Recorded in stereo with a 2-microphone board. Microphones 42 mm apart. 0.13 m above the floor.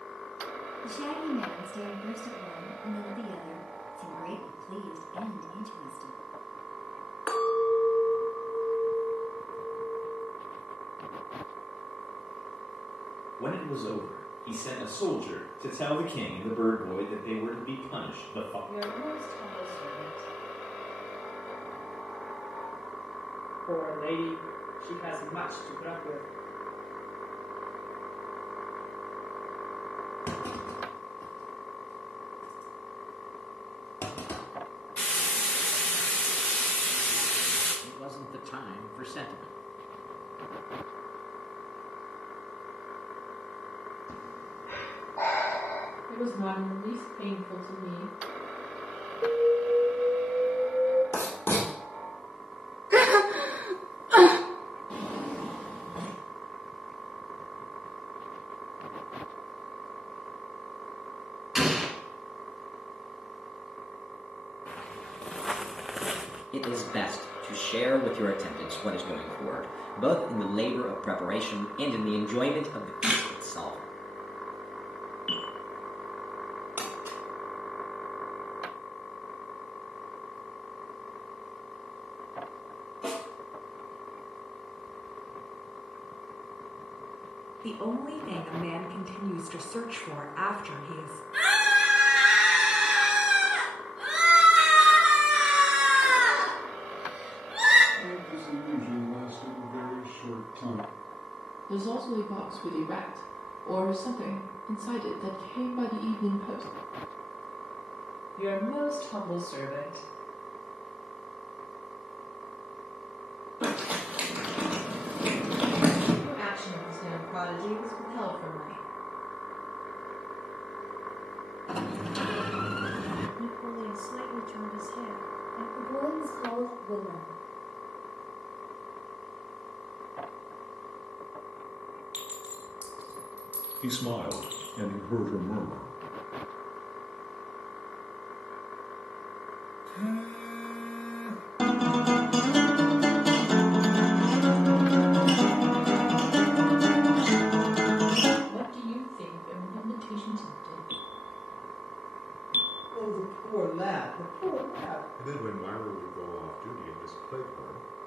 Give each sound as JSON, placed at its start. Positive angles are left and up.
{"t": 0.8, "sound": "a woman speaking", "side_deg": 0, "distance_m": 1.2}
{"t": 7.3, "sound": "a clink", "side_deg": 30, "distance_m": 0.8}
{"t": 13.4, "sound": "a man speaking", "side_deg": 55, "distance_m": 3.5}
{"t": 18.7, "sound": "a woman speaking", "side_deg": 60, "distance_m": 3.5}
{"t": 23.7, "sound": "a woman speaking", "side_deg": 55, "distance_m": 2.5}
{"t": 30.3, "sound": "a clunk", "side_deg": 65, "distance_m": 1.1}
{"t": 35.0, "sound": "frying", "side_deg": 35, "distance_m": 2.5}
{"t": 37.8, "sound": "a man speaking", "side_deg": 15, "distance_m": 1.1}
{"t": 44.1, "sound": "breathing", "side_deg": 80, "distance_m": 1.1}
{"t": 46.1, "sound": "a woman speaking", "side_deg": 50, "distance_m": 3.0}
{"t": 49.2, "sound": "an alarm", "side_deg": -30, "distance_m": 1.2}
{"t": 51.1, "sound": "writing", "side_deg": 70, "distance_m": 2.5}
{"t": 52.9, "sound": "a gasp", "side_deg": -45, "distance_m": 0.5}
{"t": 54.9, "sound": "a drawer", "side_deg": 20, "distance_m": 3.5}
{"t": 61.5, "sound": "an explosion", "side_deg": -10, "distance_m": 1.4}
{"t": 64.7, "sound": "footsteps", "side_deg": 40, "distance_m": 1.1}
{"t": 66.5, "sound": "a man speaking", "side_deg": 25, "distance_m": 1.3}
{"t": 73.0, "sound": "a camera shutter", "side_deg": -20, "distance_m": 2.0}
{"t": 75.3, "sound": "a bell", "side_deg": 20, "distance_m": 0.7}
{"t": 76.8, "sound": "crumpling", "side_deg": -60, "distance_m": 1.7}
{"t": 83.0, "sound": "a snare drum", "side_deg": 15, "distance_m": 1.6}
{"t": 87.6, "sound": "a woman speaking", "side_deg": -15, "distance_m": 1.1}
{"t": 91.3, "sound": "a scream", "side_deg": -20, "distance_m": 2.5}
{"t": 98.0, "sound": "a man speaking", "side_deg": -40, "distance_m": 1.9}
{"t": 101.7, "sound": "a woman speaking", "side_deg": 20, "distance_m": 3.5}
{"t": 108.4, "sound": "a woman speaking", "side_deg": 55, "distance_m": 3.0}
{"t": 113.6, "sound": "crumpling", "side_deg": -30, "distance_m": 1.8}
{"t": 116.2, "sound": "a woman speaking", "side_deg": 20, "distance_m": 2.5}
{"t": 121.7, "sound": "a sliding door", "side_deg": 15, "distance_m": 0.5}
{"t": 123.4, "sound": "a woman speaking", "side_deg": -15, "distance_m": 1.5}
{"t": 125.8, "sound": "a woman speaking", "side_deg": 60, "distance_m": 3.5}
{"t": 132.1, "sound": "a clink", "side_deg": -30, "distance_m": 1.6}
{"t": 133.8, "sound": "a man speaking", "side_deg": 15, "distance_m": 1.5}
{"t": 139.9, "sound": "a phone buzzing", "side_deg": 30, "distance_m": 1.3}
{"t": 141.6, "sound": "a guitar", "side_deg": 0, "distance_m": 1.1}
{"t": 148.5, "sound": "a woman speaking", "side_deg": -10, "distance_m": 4.0}
{"t": 150.9, "sound": "a bell", "side_deg": -45, "distance_m": 0.7}
{"t": 152.9, "sound": "a man speaking", "side_deg": 55, "distance_m": 2.5}
{"t": 155.2, "sound": "a man speaking", "side_deg": 15, "distance_m": 1.1}